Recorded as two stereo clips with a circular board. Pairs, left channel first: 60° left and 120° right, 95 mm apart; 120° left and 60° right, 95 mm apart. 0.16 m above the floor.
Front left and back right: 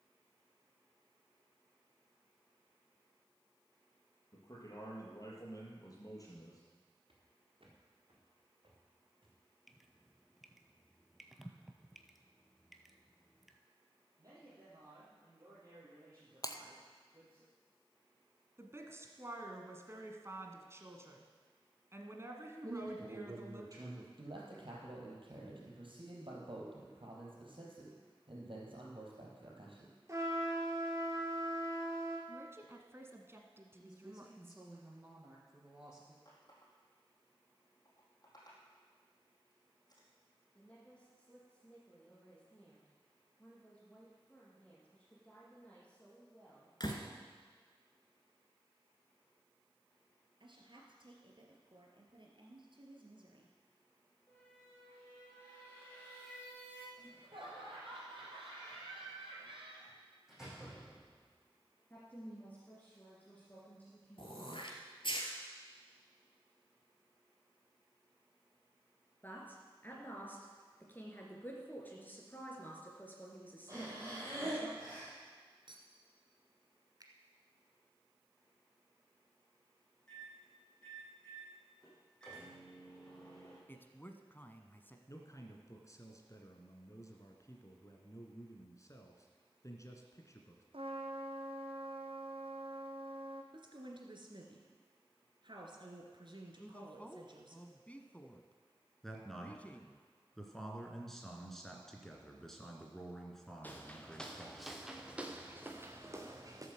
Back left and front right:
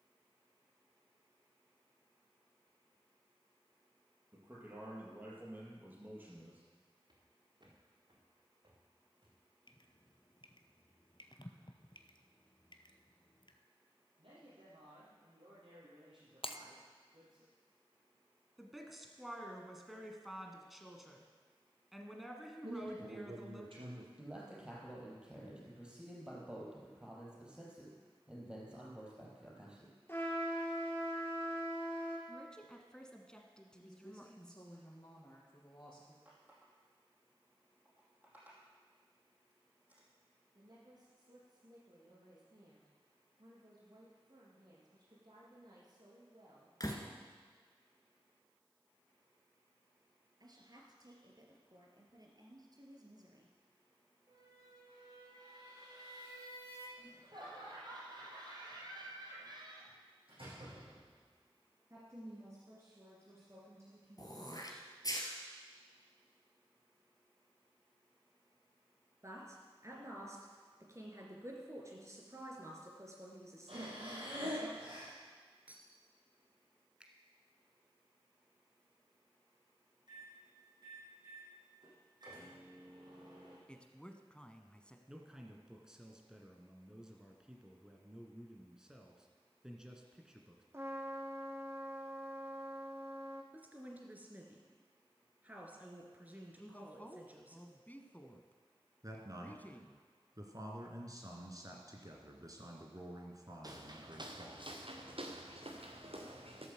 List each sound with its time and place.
4.3 s a man speaking: 10° left, 4.5 m
7.1 s footsteps: 100° right, 5 m; by 9.4 s 95° right, 6 m
9.7 s dripping: 150° left, 1.0 m
14.2 s a man speaking: 70° right, 6 m
16.4 s breaking glass: 105° left, 0.8 m
18.6 s a woman speaking: 150° right, 1.7 m
22.6 s a man speaking: 70° right, 5.5 m
24.2 s a man speaking: 140° right, 4 m
30.1 s a trumpet: 175° right, 3 m
32.3 s a woman speaking: 165° right, 1.5 m
33.7 s a woman speaking: 175° left, 3.5 m
36.2 s a running tap: 10° left, 4.5 m
40.5 s a woman speaking: 20° right, 6 m
46.8 s a door slam: 80° left, 1.8 m
50.4 s a woman speaking: 100° right, 3 m
54.3 s a squeak: 15° right, 6 m
57.0 s laughter: 100° right, 5.5 m
60.3 s a door slam: 35° right, 7.5 m
61.9 s a woman speaking: 10° right, 2.5 m
64.2 s throat clearing: 75° left, 2.0 m
69.2 s a man speaking: 10° right, 3 m
73.7 s breathing: 65° right, 6.5 m
75.7 s a clink: 130° right, 1.7 m
77.0 s a finger snap: 135° right, 1.3 m
80.1 s a microwave: 20° right, 5 m
83.7 s a man speaking: 60° left, 1.0 m
85.1 s a man speaking: 20° left, 1.9 m
90.7 s a trumpet: 125° right, 1.5 m
93.5 s a woman speaking: 130° right, 2.5 m
96.6 s a woman speaking: 100° left, 1.1 m
99.0 s a man speaking: 25° right, 2.5 m
103.6 s footsteps: 10° right, 2.5 m; by 106.7 s 70° right, 2.5 m